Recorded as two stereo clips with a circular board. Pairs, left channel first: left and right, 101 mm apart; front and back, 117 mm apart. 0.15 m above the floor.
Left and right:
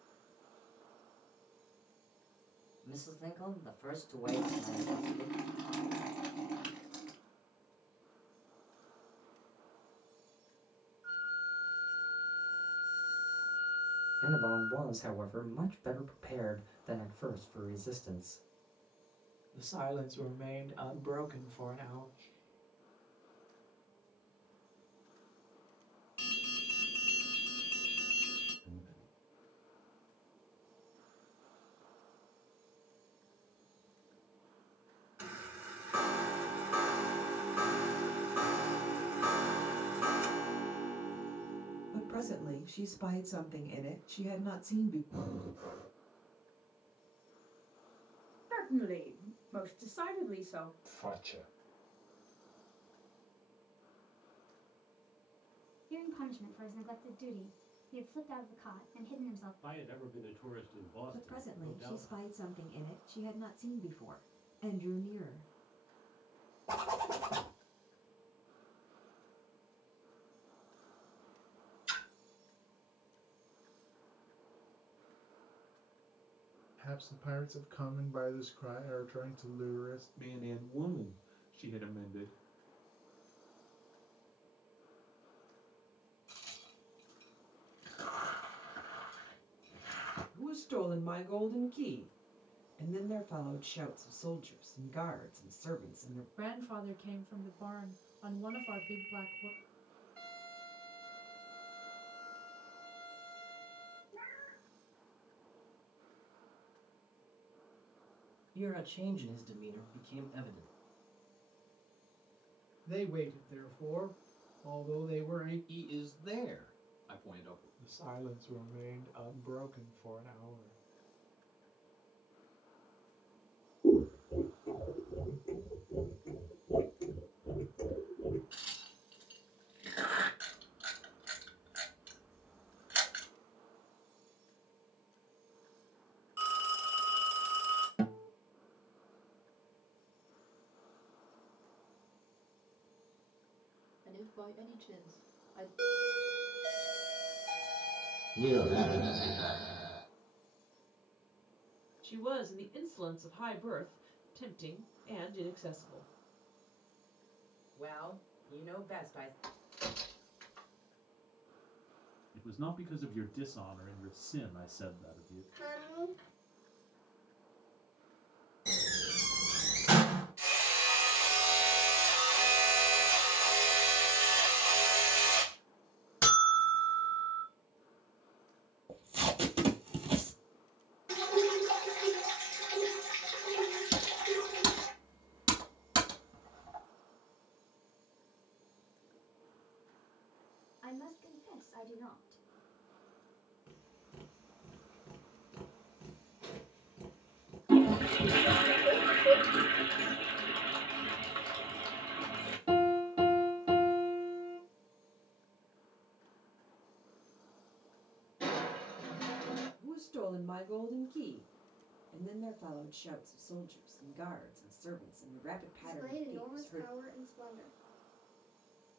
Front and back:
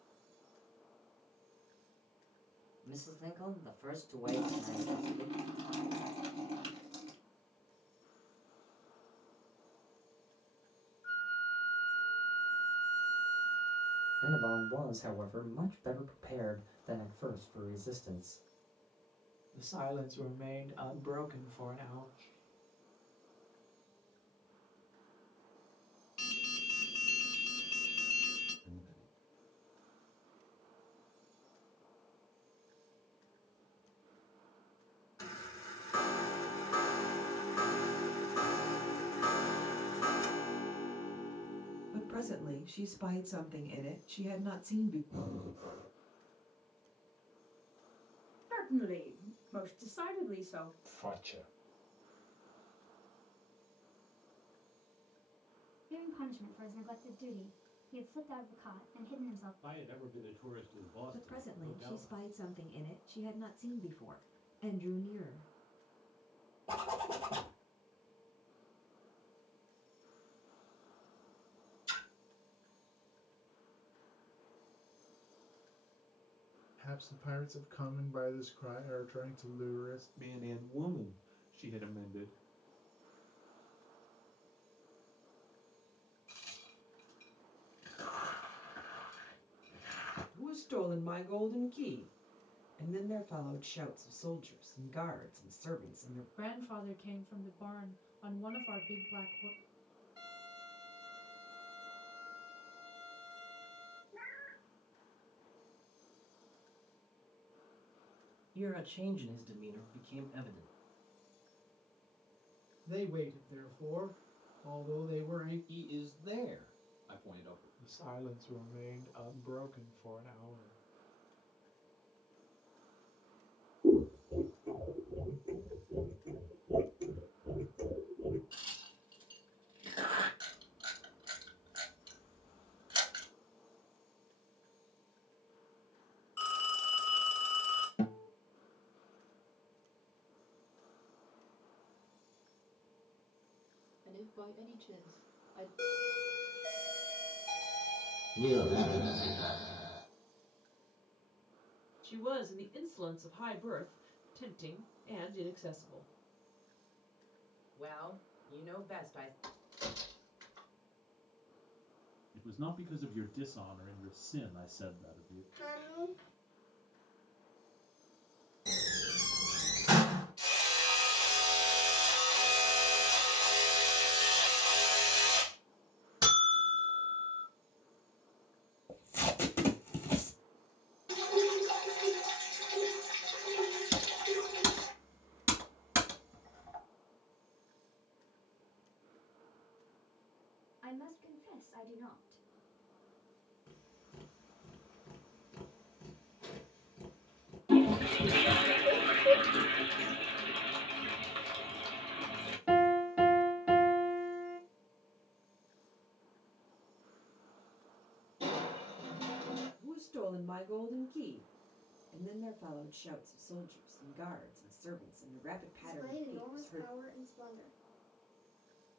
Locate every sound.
2.8 s a man speaking: 135° left, 1.3 m
4.2 s a splash: 165° right, 1.8 m
11.0 s a flute: 5° right, 0.6 m
14.2 s a man speaking: 175° right, 1.9 m
19.5 s a woman speaking: 135° right, 1.4 m
22.1 s whispering: 85° right, 1.4 m
26.2 s an alarm: 75° left, 2 m
28.6 s breathing: 145° left, 1.8 m
35.2 s a chime: 40° right, 0.8 m
41.9 s a woman speaking: 115° left, 1.3 m
45.1 s breathing: 160° right, 1.0 m
48.5 s a woman speaking: 115° right, 1.0 m
50.9 s a man speaking: 140° right, 1.2 m
55.9 s a woman speaking: 150° left, 1.2 m
59.6 s a man speaking: 155° left, 1.5 m
61.1 s a woman speaking: 55° left, 1.5 m
66.7 s a zipper: 145° right, 0.9 m
71.9 s a splash: 160° right, 1.9 m
76.8 s a man speaking: 40° right, 1.2 m
80.2 s a man speaking: 155° left, 1.2 m
86.3 s a crack: 55° left, 1.4 m
90.3 s a woman speaking: 55° left, 1.3 m
96.4 s a woman speaking: 55° right, 1.3 m
98.5 s a ringtone: 150° right, 0.7 m
100.2 s a violin: 160° left, 1.4 m
104.1 s a cat meowing: 85° left, 0.5 m
108.5 s a man speaking: 115° right, 1.3 m
112.8 s a man speaking: 175° left, 1.9 m
115.7 s a man speaking: straight behind, 1.5 m
117.8 s a woman speaking: 70° right, 1.1 m
123.8 s scissors: 130° left, 0.6 m
128.5 s a crack: 155° right, 0.9 m
130.4 s a camera shutter: 155° right, 0.8 m
136.4 s a phone ringing: 50° right, 0.7 m
138.0 s a guitar: straight ahead, 0.6 m
144.1 s a woman speaking: 135° right, 1.7 m
145.8 s a doorbell: 10° right, 1.7 m
152.0 s a woman speaking: 45° left, 1.4 m
157.8 s a woman speaking: 80° left, 1.2 m
159.4 s a crack: 165° left, 1.5 m
162.3 s a man speaking: 155° left, 2 m
165.5 s a child speaking: 45° right, 1.0 m
168.7 s a door slam: 140° right, 1.8 m
170.4 s hammering: 150° right, 1.3 m
176.2 s a buzzer: 150° left, 1.8 m
178.9 s tape being pulled: 70° right, 0.8 m
181.1 s dripping: 145° right, 1.7 m
183.9 s typing on a keyboard: 120° right, 1.2 m
190.8 s a woman speaking: 125° left, 1.6 m
193.7 s tapping: 45° right, 1.8 m
197.7 s a toilet flushing: 140° right, 1.1 m
202.7 s a piano: 105° right, 0.9 m
208.4 s crushing: 165° left, 1.1 m
209.8 s a woman speaking: 135° right, 1.8 m
215.8 s a woman speaking: 140° right, 2.0 m